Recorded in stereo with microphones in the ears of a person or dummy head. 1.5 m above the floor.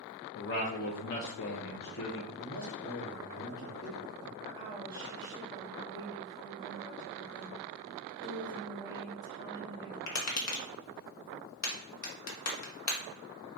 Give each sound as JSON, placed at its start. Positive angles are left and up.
{"t": 0.3, "sound": "a man speaking", "side_deg": 50, "distance_m": 0.5}
{"t": 2.3, "sound": "a man speaking", "side_deg": 20, "distance_m": 1.2}
{"t": 4.4, "sound": "a woman speaking", "side_deg": -20, "distance_m": 1.2}
{"t": 10.1, "sound": "tapping", "side_deg": 75, "distance_m": 0.9}